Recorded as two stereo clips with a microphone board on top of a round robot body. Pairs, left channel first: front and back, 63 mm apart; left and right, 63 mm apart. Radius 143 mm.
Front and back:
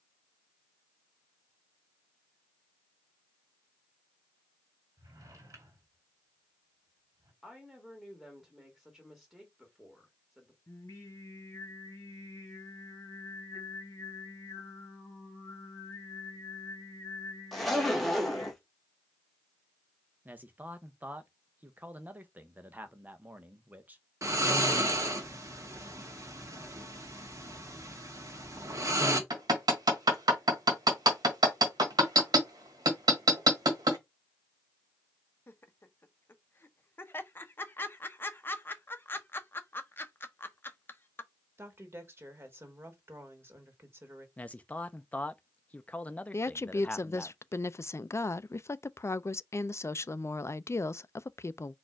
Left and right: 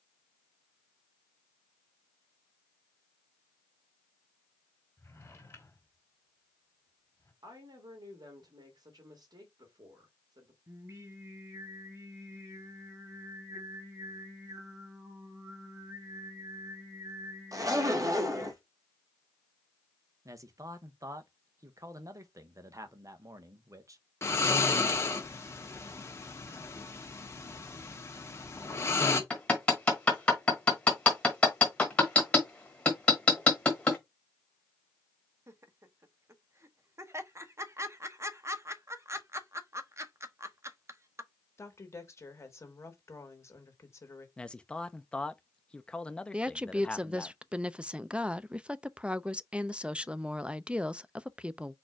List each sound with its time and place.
5.0 s a drawer: 145° left, 1.9 m
7.4 s a woman speaking: 95° right, 1.9 m
10.7 s singing: 55° right, 2.5 m
17.5 s a zipper: 90° right, 1.7 m
20.2 s a man speaking: 120° right, 0.7 m
24.2 s snoring: 140° left, 1.1 m
29.3 s hammering: 165° left, 1.4 m
35.5 s laughter: 50° right, 1.0 m
41.6 s a woman speaking: 130° left, 1.7 m
44.4 s a man speaking: 35° left, 0.7 m
46.3 s a woman speaking: 20° right, 0.5 m